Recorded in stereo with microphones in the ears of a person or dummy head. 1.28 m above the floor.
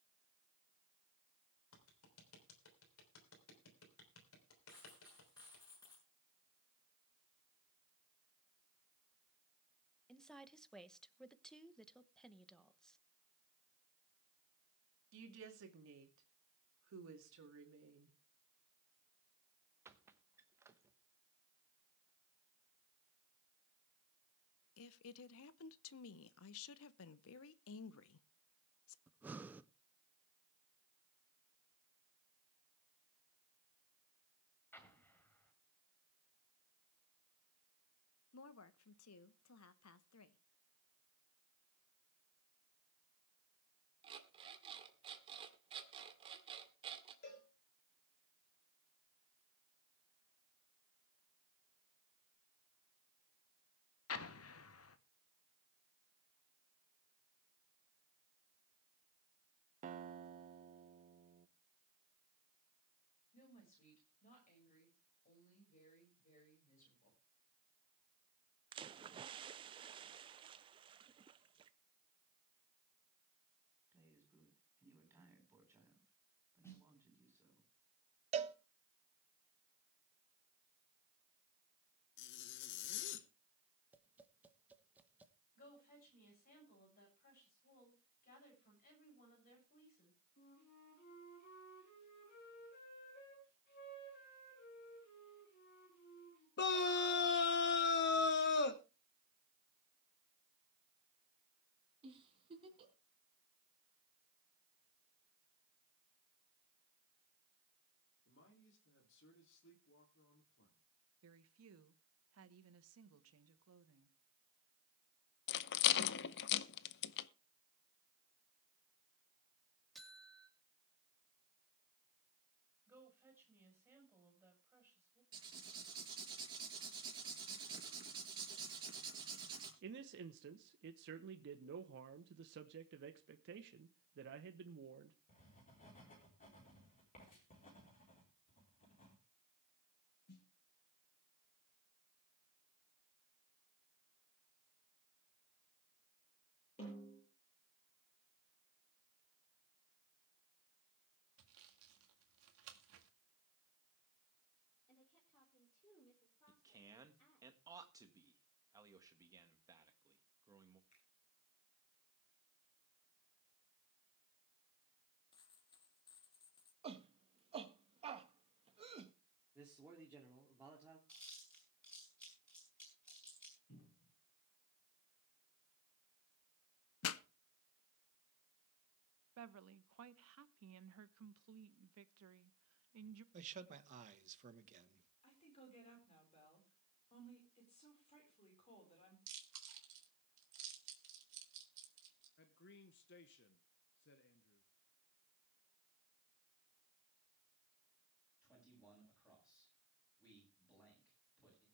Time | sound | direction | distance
1.7 | a clap | 80° left | 3 m
4.7 | a dropped coin | 20° left (ahead or behind) | 7.5 m
10.1 | a woman speaking | 5° left (ahead or behind) | 1.0 m
15.1 | a woman speaking | 75° right (ahead or behind) | 2 m
19.9 | a squeak | 15° right (ahead or behind) | 0.9 m
24.8 | a woman speaking | 75° left (ahead or behind) | 0.7 m
29.1 | breathing | 10° right (ahead or behind) | 0.5 m
34.7 | an explosion | 10° left (ahead or behind) | 1.9 m
38.3 | a woman speaking | 75° left (ahead or behind) | 1.0 m
44.0 | an alarm clock | 30° right (ahead or behind) | 2 m
47.2 | a cowbell | 55° left (ahead or behind) | 3.5 m
54.1 | an explosion | 70° left (ahead or behind) | 1.0 m
59.8 | a guitar | 40° right (ahead or behind) | 0.7 m
63.3 | a woman speaking | 40° left (ahead or behind) | 6 m
68.7 | a splash | 25° right (ahead or behind) | 0.6 m
73.9 | a man speaking | 15° right (ahead or behind) | 4.5 m
76.6 | a snare drum | 10° left (ahead or behind) | 2 m
78.3 | a cowbell | 30° right (ahead or behind) | 0.8 m
82.2 | a zipper | 60° left (ahead or behind) | 1.5 m
83.9 | tapping | 10° right (ahead or behind) | 1.2 m
85.5 | a woman speaking | 45° left (ahead or behind) | 8 m
90.4 | a flute | 50° left (ahead or behind) | 7.5 m
96.6 | a scream | 55° left (ahead or behind) | 1.1 m
102.0 | a giggle | 30° right (ahead or behind) | 2.5 m
108.2 | a man speaking | 70° left (ahead or behind) | 3 m
111.2 | a woman speaking | 75° right (ahead or behind) | 1.3 m
115.5 | a rattle | 60° left (ahead or behind) | 0.6 m
120.0 | a buzzer | centre (ahead or behind) | 3 m
122.9 | a woman speaking | 10° right (ahead or behind) | 4.5 m
125.3 | writing | 25° right (ahead or behind) | 4.5 m
129.8 | a man speaking | 60° right (ahead or behind) | 0.9 m
135.3 | writing | 40° left (ahead or behind) | 4 m
140.3 | a snare drum | 55° left (ahead or behind) | 1.4 m
146.8 | a snare drum | 30° left (ahead or behind) | 7.5 m
151.4 | sawing | 80° right | 1.8 m
154.9 | a woman speaking | 20° left (ahead or behind) | 4 m
156.5 | a man speaking | 20° right (ahead or behind) | 1.6 m
160.9 | a finger snap | 35° left (ahead or behind) | 8.5 m
165.3 | a dropped coin | 25° left (ahead or behind) | 3 m
166.8 | a shout | 35° right (ahead or behind) | 1.4 m
169.6 | a man speaking | 10° right (ahead or behind) | 2.5 m
171.1 | chewing | 5° left (ahead or behind) | 5.5 m
173.7 | a cupboard door | 60° left (ahead or behind) | 5 m
177.0 | a pop | 70° left (ahead or behind) | 0.7 m
179.4 | a woman speaking | 80° right | 0.9 m
183.3 | a man speaking | 40° right (ahead or behind) | 1.3 m
185.2 | a woman speaking | 30° left (ahead or behind) | 5 m
189.3 | chewing | 65° right (ahead or behind) | 3.5 m
192.4 | a man speaking | 55° left (ahead or behind) | 1.2 m
198.4 | a man speaking | 15° left (ahead or behind) | 7.5 m